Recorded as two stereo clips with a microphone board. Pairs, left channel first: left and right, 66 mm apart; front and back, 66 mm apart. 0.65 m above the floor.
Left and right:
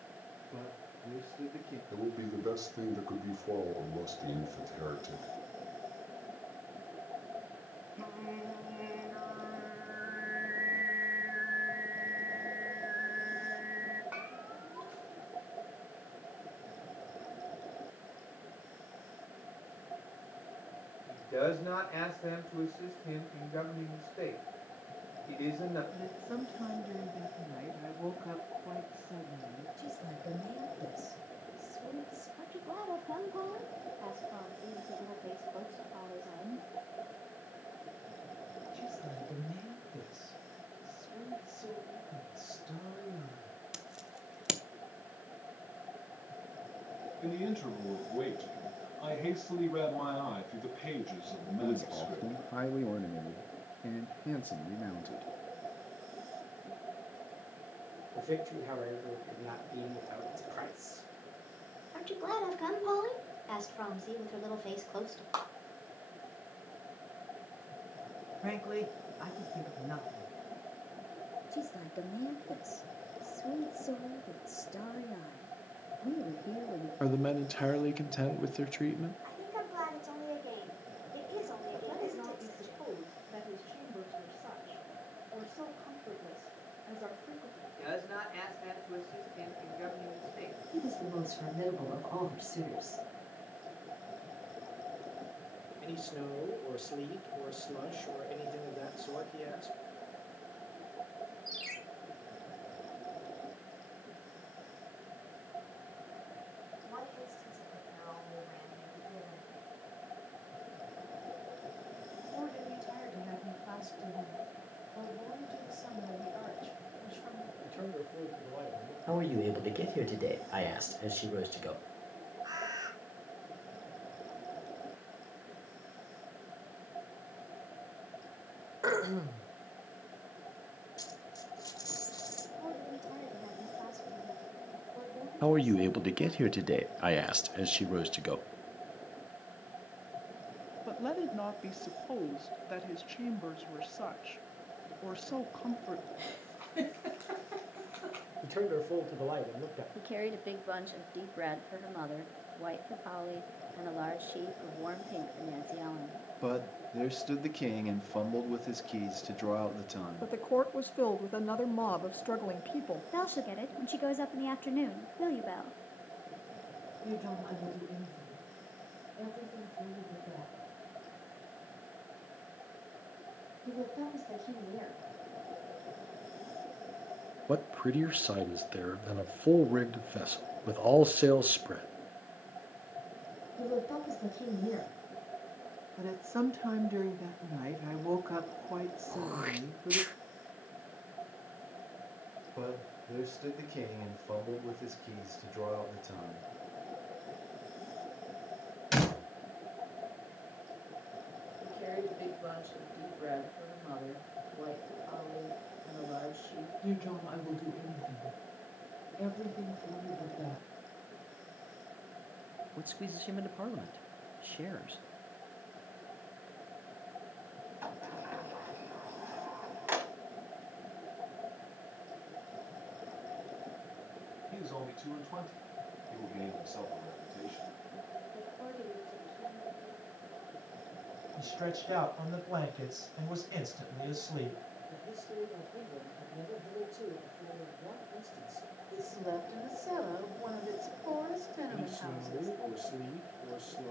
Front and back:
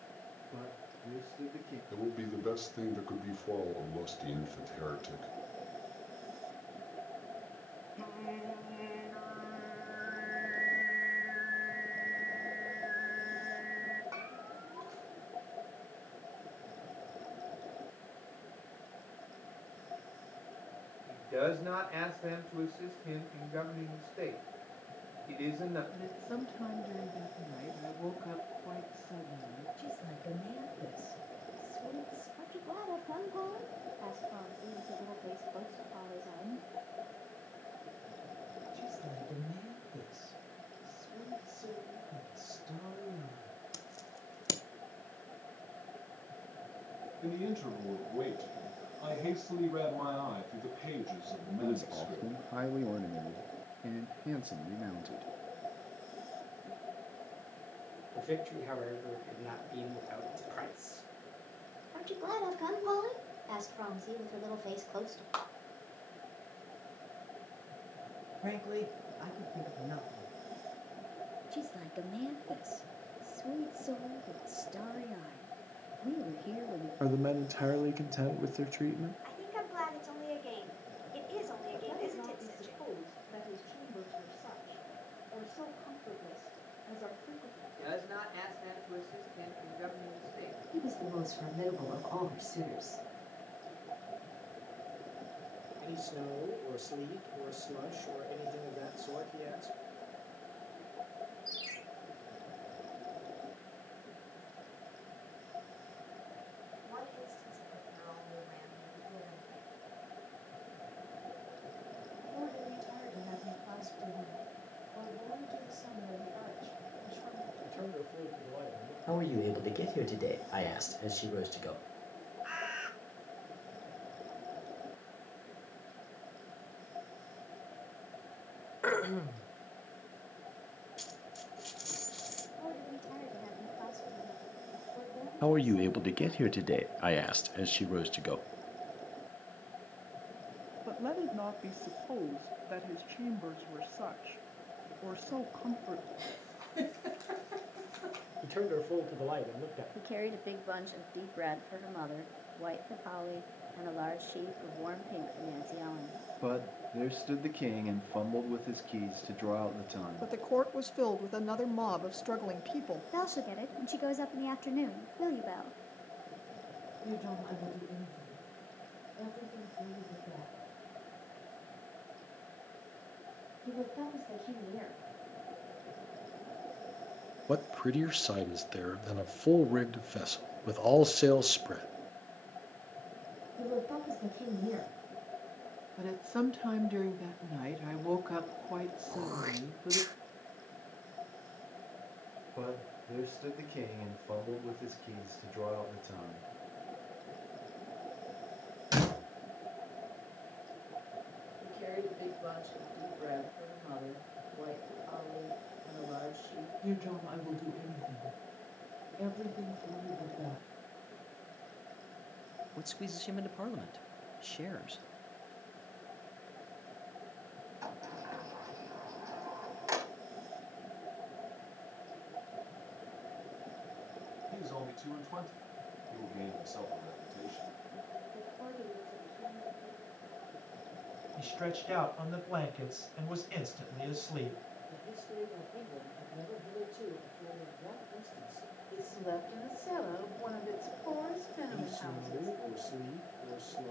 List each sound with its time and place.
0.5 s a man speaking: 145° right, 1.4 m
1.9 s a man speaking: 85° right, 2 m
8.0 s singing: 85° right, 1.0 m
14.1 s a bell: 155° right, 2.5 m
21.1 s a man speaking: 135° left, 2.5 m
25.9 s a woman speaking: 50° right, 0.9 m
29.8 s a woman speaking: 70° right, 2.5 m
32.4 s a woman speaking: 140° right, 0.9 m
38.7 s a woman speaking: 170° right, 4 m
43.7 s scissors: 10° right, 0.8 m
47.2 s a man speaking: 170° right, 4.5 m
51.6 s a man speaking: 130° left, 0.6 m
58.1 s a man speaking: 100° right, 2.5 m
61.9 s a woman speaking: 170° left, 2.5 m
65.3 s a clap: 75° right, 3 m
68.4 s a man speaking: 170° right, 4.5 m
71.5 s a woman speaking: 100° left, 1.0 m
77.0 s a man speaking: 165° left, 0.7 m
79.2 s a woman speaking: 85° right, 2.5 m
81.7 s a woman speaking: 45° right, 1.9 m
87.6 s a man speaking: 165° right, 5 m
90.7 s a woman speaking: 145° right, 3 m
95.8 s a man speaking: 165° left, 2.5 m
101.5 s a ringtone: 175° left, 4 m
106.9 s a woman speaking: 170° right, 6 m
112.3 s a woman speaking: 165° right, 4.5 m
117.6 s a man speaking: 150° right, 3 m
119.1 s a man speaking: 40° right, 2.0 m
122.4 s a bird: 105° right, 1.9 m
128.8 s throat clearing: 65° right, 0.8 m
131.0 s a dropped coin: 90° left, 1.1 m
132.6 s a woman speaking: 70° right, 3 m
135.4 s a man speaking: 40° right, 0.5 m
140.9 s a woman speaking: 170° left, 0.7 m
146.2 s a giggle: 150° right, 3 m
148.4 s a man speaking: 130° right, 1.7 m
149.9 s a woman speaking: 140° right, 0.7 m
156.4 s a man speaking: 175° right, 0.9 m
160.2 s a woman speaking: 70° left, 0.5 m
163.1 s a woman speaking: 35° left, 0.8 m
167.0 s a woman speaking: 50° right, 2.5 m
173.7 s a woman speaking: 110° right, 3.5 m
177.5 s a man speaking: 100° right, 0.6 m
183.6 s a woman speaking: 130° left, 3 m
186.0 s a woman speaking: 110° right, 0.7 m
189.1 s throat clearing: 155° right, 0.6 m
192.6 s a man speaking: 130° right, 2.5 m
198.9 s a door slam: 175° left, 2.5 m
201.6 s a woman speaking: 140° right, 3.5 m
206.8 s a woman speaking: 155° left, 1.5 m
212.8 s a man speaking: 80° right, 0.6 m
217.8 s a sliding door: 145° right, 1.0 m
224.5 s a man speaking: 160° right, 5 m
228.3 s a woman speaking: 170° right, 1.6 m
231.4 s a man speaking: 100° right, 4 m
234.9 s a man speaking: 110° right, 2.5 m
238.9 s a woman speaking: 60° right, 2.5 m
241.7 s a man speaking: 170° right, 4.5 m